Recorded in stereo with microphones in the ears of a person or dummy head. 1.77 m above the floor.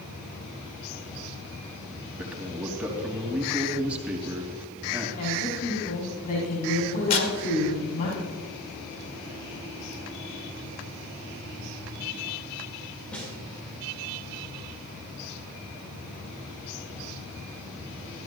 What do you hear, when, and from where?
2.2 s a man speaking: 10° right (ahead or behind), 3 m
5.2 s a woman speaking: 45° left (ahead or behind), 3.5 m
7.1 s tearing paper: 50° left (ahead or behind), 1.8 m
13.1 s a snare drum: 5° left (ahead or behind), 6.5 m